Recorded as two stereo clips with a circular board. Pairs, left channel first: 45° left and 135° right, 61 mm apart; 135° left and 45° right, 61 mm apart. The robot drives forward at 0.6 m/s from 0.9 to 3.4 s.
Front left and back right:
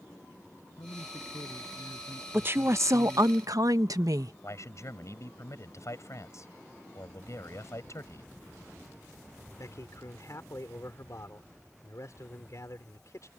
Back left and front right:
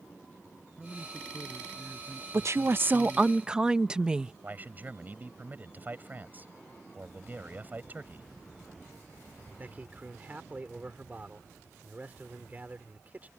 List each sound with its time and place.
0.8 s a man speaking: 40° left
2.3 s a woman speaking: 80° right; by 4.3 s 120° right
4.4 s a man speaking: 15° left
9.6 s a man speaking: 15° left